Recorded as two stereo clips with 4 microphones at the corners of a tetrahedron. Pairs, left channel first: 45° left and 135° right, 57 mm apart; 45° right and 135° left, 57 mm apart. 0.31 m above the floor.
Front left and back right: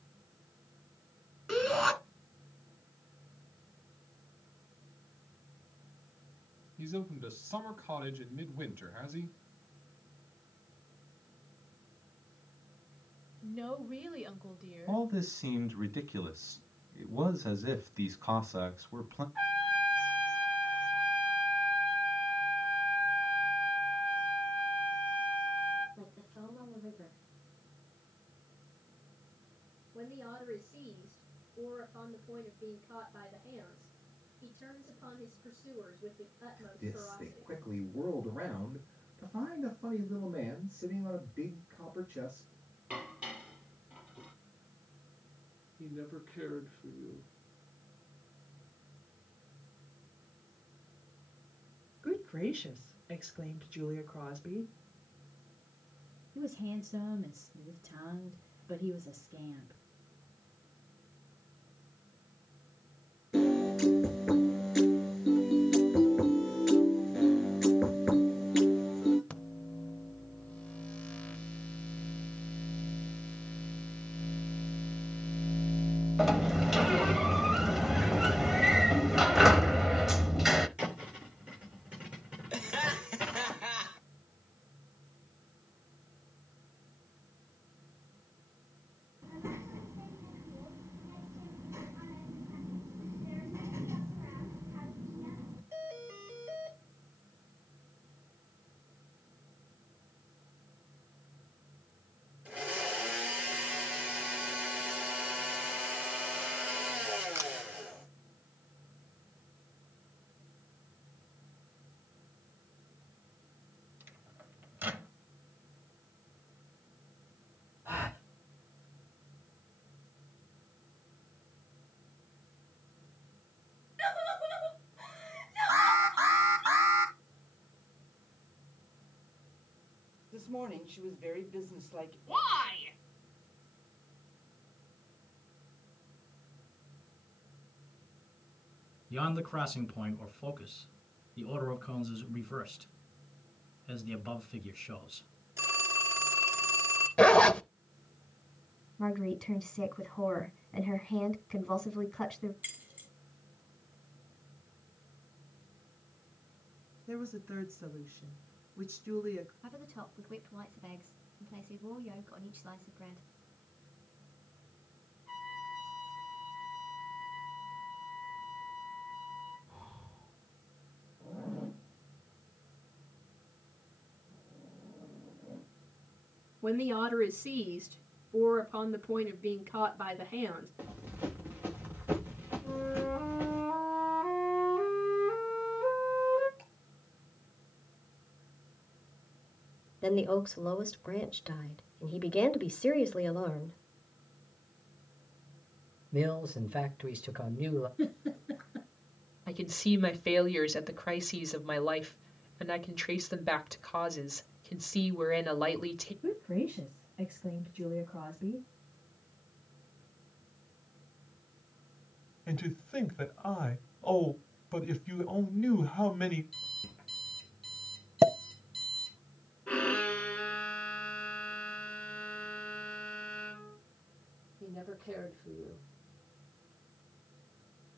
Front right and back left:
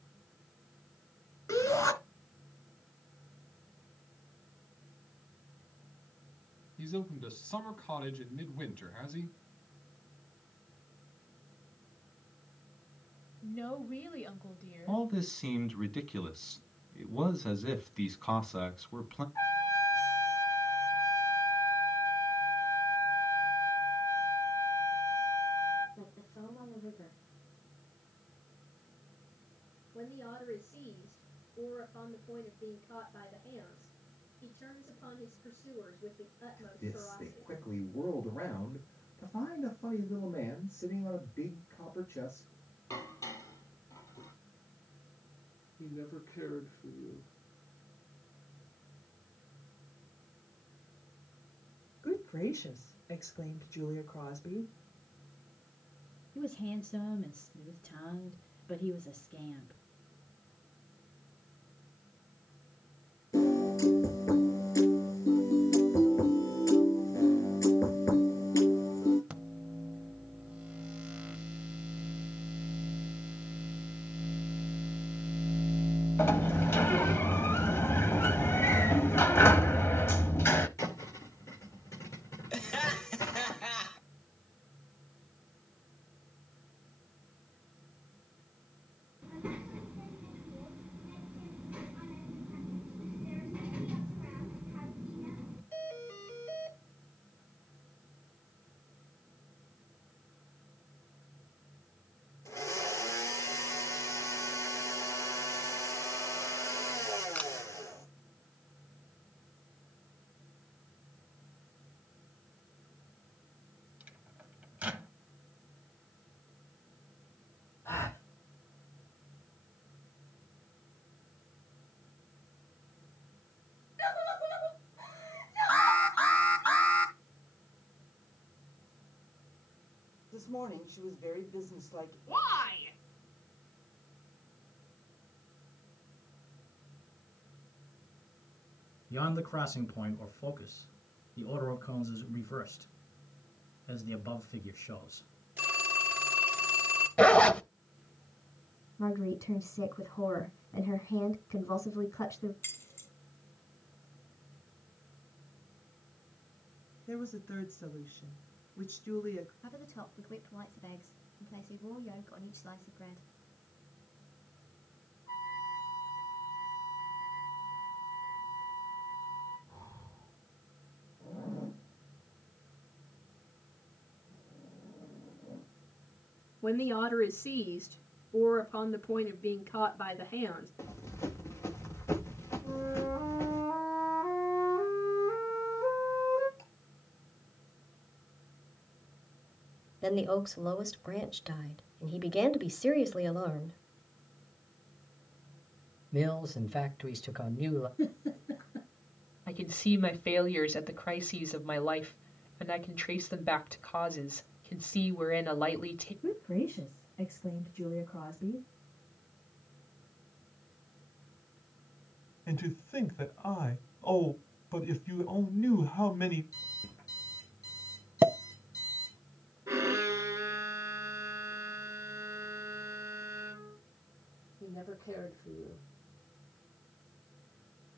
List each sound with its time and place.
1.5 s a shout: 50° right, 3.5 m
6.8 s a man speaking: 105° right, 2.5 m
13.4 s a woman speaking: 75° right, 1.2 m
14.9 s a man speaking: 130° right, 2.5 m
19.4 s a trumpet: 60° right, 3.5 m
26.0 s a woman speaking: 65° right, 4.5 m
29.9 s a woman speaking: 90° right, 4 m
36.6 s a man speaking: 80° right, 4.5 m
42.9 s dishes clattering: 65° right, 4.5 m
45.8 s a woman speaking: 65° right, 4.5 m
52.0 s a woman speaking: 65° right, 5.5 m
56.4 s a woman speaking: 110° right, 2.5 m
63.3 s a piano: 45° right, 5.5 m
69.3 s a microwave: 95° left, 1.1 m
76.2 s a sliding door: 55° right, 0.9 m
80.8 s a thud: 65° right, 6.5 m
82.5 s laughter: 100° right, 1.0 m
89.2 s a child speaking: 165° right, 2.5 m
95.7 s a doorbell: 95° right, 4 m
102.5 s a blender: 70° right, 6 m
107.3 s a camera shutter: 105° right, 1.0 m
114.0 s a microwave: 175° right, 1.1 m
117.8 s a gasp: 85° right, 4 m
124.0 s a scream: 40° right, 4 m
125.7 s an alarm: 105° right, 3 m
130.3 s a woman speaking: 65° right, 6.5 m
132.3 s a shout: 50° right, 3 m
139.1 s a man speaking: 50° right, 3.5 m
145.6 s a phone ringing: 165° right, 2.5 m
147.2 s a zipper: 10° right, 0.5 m
149.0 s a woman speaking: 40° right, 2.5 m
152.6 s keys jangling: 80° right, 1.9 m
157.1 s a woman speaking: 90° right, 4.5 m
159.6 s a woman speaking: 75° right, 3.5 m
165.3 s a trumpet: 55° right, 6.5 m
169.7 s breathing: 60° right, 6 m
171.2 s a zipper: 55° right, 5.5 m
176.6 s a woman speaking: 85° right, 2.5 m
180.8 s running footsteps: 75° right, 3 m; by 183.6 s 85° right, 4.5 m
182.6 s a flute: 70° right, 7.5 m
186.6 s ticking: 70° right, 5.5 m
190.0 s a woman speaking: 40° left, 1.1 m
196.1 s a man speaking: 140° right, 1.6 m
198.0 s a giggle: 45° right, 4 m
199.5 s a woman speaking: 50° right, 1.1 m
206.2 s a woman speaking: 75° right, 2.5 m
212.5 s a man speaking: 25° right, 1.6 m
216.5 s an alarm clock: 45° right, 5.5 m
218.2 s a pop: 170° right, 0.6 m
219.7 s a violin: 115° left, 0.7 m
224.6 s a woman speaking: 70° right, 7 m